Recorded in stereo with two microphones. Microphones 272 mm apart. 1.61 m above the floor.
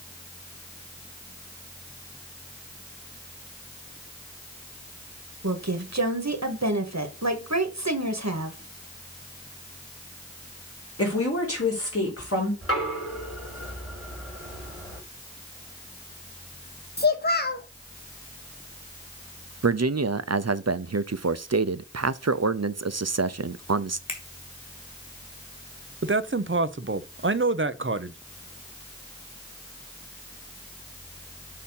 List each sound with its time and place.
5.4 s a woman speaking: 75° right (ahead or behind), 1.4 m
11.0 s a woman speaking: 55° left (ahead or behind), 3.5 m
12.6 s knocking: 55° left (ahead or behind), 4 m
17.0 s a child speaking: 35° left (ahead or behind), 1.1 m
19.6 s a man speaking: 65° right (ahead or behind), 0.5 m
24.1 s a finger snap: 20° left (ahead or behind), 2.5 m
26.0 s a man speaking: 45° right (ahead or behind), 0.5 m